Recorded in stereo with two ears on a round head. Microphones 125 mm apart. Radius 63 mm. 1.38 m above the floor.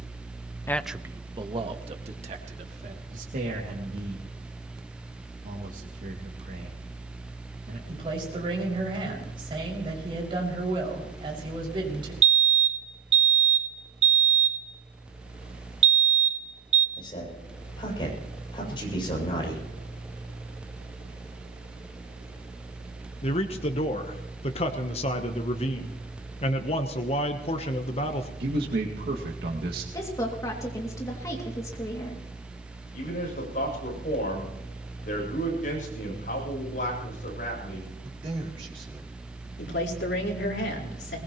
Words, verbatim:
attribute beloved of detected offenders. Fair indeed. All secured the prey. And he placed the ring in her hand, saying that he had done her will, as he was bidden to. I said, how can, how could you be so naughty? They reached the door, the cut in the side of the ravine, and at once a wide portion of the battlefield. He was made perfect on this. This book brought Dickens to the height of his career. Even as the thoughts were formed, there grew against him palpable blackness that wrapped me. There, she said. He placed the ring in her hand, saying,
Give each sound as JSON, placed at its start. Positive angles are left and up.
{"t": 0.7, "sound": "a man speaking", "side_deg": 15, "distance_m": 0.7}
{"t": 3.1, "sound": "a man speaking", "side_deg": -60, "distance_m": 2.5}
{"t": 7.9, "sound": "a man speaking", "side_deg": -35, "distance_m": 6.0}
{"t": 12.2, "sound": "a fire alarm", "side_deg": -40, "distance_m": 1.4}
{"t": 17.0, "sound": "a man speaking", "side_deg": 35, "distance_m": 7.0}
{"t": 23.2, "sound": "a man speaking", "side_deg": 45, "distance_m": 1.1}
{"t": 28.4, "sound": "a man speaking", "side_deg": -75, "distance_m": 2.5}
{"t": 29.9, "sound": "a woman speaking", "side_deg": 20, "distance_m": 2.5}
{"t": 32.9, "sound": "a man speaking", "side_deg": 60, "distance_m": 8.0}
{"t": 38.0, "sound": "a man speaking", "side_deg": -35, "distance_m": 3.5}
{"t": 39.6, "sound": "a man speaking", "side_deg": 85, "distance_m": 4.5}